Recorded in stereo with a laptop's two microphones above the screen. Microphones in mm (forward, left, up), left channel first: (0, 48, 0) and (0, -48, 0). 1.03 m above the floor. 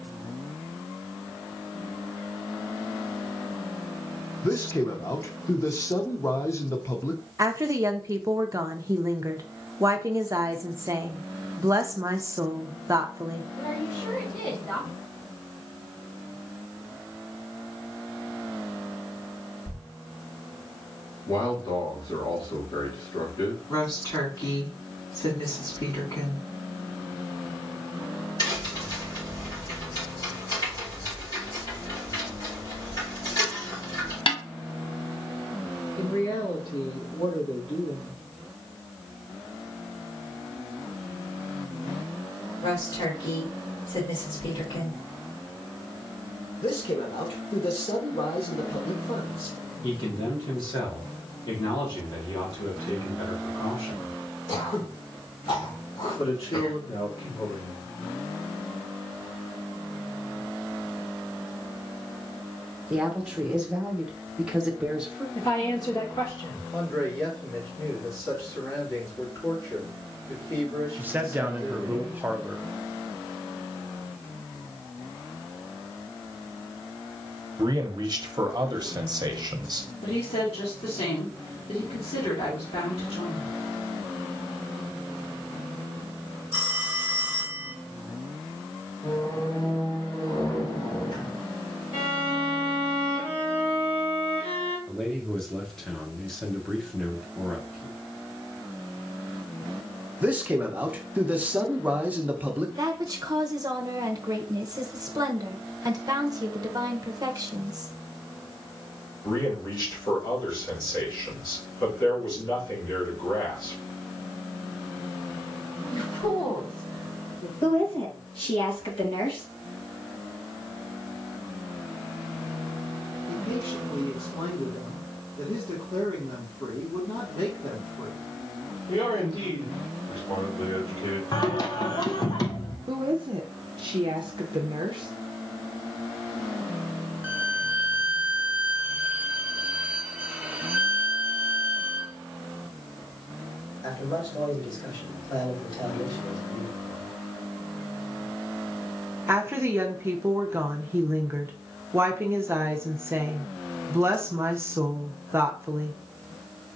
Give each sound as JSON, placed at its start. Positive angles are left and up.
{"t": 4.4, "sound": "a man speaking", "side_deg": 30, "distance_m": 0.9}
{"t": 7.4, "sound": "a woman speaking", "side_deg": -35, "distance_m": 0.6}
{"t": 13.6, "sound": "a woman speaking", "side_deg": 25, "distance_m": 1.0}
{"t": 19.7, "sound": "a thud", "side_deg": 25, "distance_m": 2.0}
{"t": 21.3, "sound": "a man speaking", "side_deg": 55, "distance_m": 2.5}
{"t": 23.7, "sound": "a woman speaking", "side_deg": 40, "distance_m": 3.0}
{"t": 28.4, "sound": "a crack", "side_deg": 45, "distance_m": 2.5}
{"t": 34.3, "sound": "a snare drum", "side_deg": 60, "distance_m": 0.7}
{"t": 36.0, "sound": "a man speaking", "side_deg": 70, "distance_m": 2.0}
{"t": 42.6, "sound": "a woman speaking", "side_deg": 70, "distance_m": 3.0}
{"t": 46.6, "sound": "a man speaking", "side_deg": 65, "distance_m": 1.7}
{"t": 49.8, "sound": "a man speaking", "side_deg": 50, "distance_m": 1.9}
{"t": 54.5, "sound": "throat clearing", "side_deg": 80, "distance_m": 3.0}
{"t": 56.2, "sound": "a man speaking", "side_deg": 80, "distance_m": 1.8}
{"t": 62.9, "sound": "a woman speaking", "side_deg": -10, "distance_m": 1.0}
{"t": 65.3, "sound": "a woman speaking", "side_deg": 45, "distance_m": 1.3}
{"t": 66.7, "sound": "a man speaking", "side_deg": 30, "distance_m": 2.5}
{"t": 71.0, "sound": "a man speaking", "side_deg": -20, "distance_m": 0.6}
{"t": 77.6, "sound": "a man speaking", "side_deg": -45, "distance_m": 0.9}
{"t": 80.0, "sound": "a woman speaking", "side_deg": 85, "distance_m": 2.5}
{"t": 86.5, "sound": "a phone ringing", "side_deg": -15, "distance_m": 0.9}
{"t": 89.0, "sound": "a squeak", "side_deg": 45, "distance_m": 1.2}
{"t": 91.9, "sound": "a violin", "side_deg": 70, "distance_m": 1.8}
{"t": 94.9, "sound": "a man speaking", "side_deg": 5, "distance_m": 1.0}
{"t": 100.2, "sound": "a man speaking", "side_deg": -15, "distance_m": 0.8}
{"t": 102.8, "sound": "a woman speaking", "side_deg": -40, "distance_m": 0.7}
{"t": 109.2, "sound": "a man speaking", "side_deg": 45, "distance_m": 3.0}
{"t": 115.9, "sound": "a woman speaking", "side_deg": 50, "distance_m": 1.6}
{"t": 117.6, "sound": "a woman speaking", "side_deg": 65, "distance_m": 2.0}
{"t": 123.3, "sound": "a man speaking", "side_deg": 60, "distance_m": 1.8}
{"t": 128.9, "sound": "a man speaking", "side_deg": 80, "distance_m": 2.5}
{"t": 131.3, "sound": "singing", "side_deg": 45, "distance_m": 0.6}
{"t": 132.9, "sound": "a woman speaking", "side_deg": -55, "distance_m": 0.5}
{"t": 137.2, "sound": "a violin", "side_deg": -15, "distance_m": 0.6}
{"t": 143.8, "sound": "a man speaking", "side_deg": 50, "distance_m": 3.0}
{"t": 149.3, "sound": "a woman speaking", "side_deg": -25, "distance_m": 0.7}